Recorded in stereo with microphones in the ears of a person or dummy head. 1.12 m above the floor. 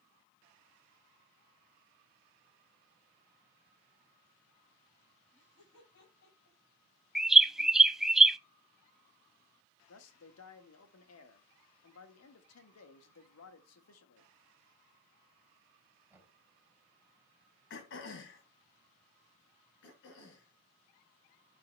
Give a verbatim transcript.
Thus, they die in the open air, and by the end of ten days, they've rotted sufficiently.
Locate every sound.
5.3 s laughter: 65° left (ahead or behind), 7.5 m; by 6.6 s 70° left (ahead or behind), 6 m
7.2 s a bird: 5° right (ahead or behind), 0.5 m
9.9 s a man speaking: 80° left, 1.5 m
16.1 s knocking: 15° right (ahead or behind), 4 m
17.7 s throat clearing: 60° left (ahead or behind), 1.8 m
19.8 s throat clearing: 70° left (ahead or behind), 7.5 m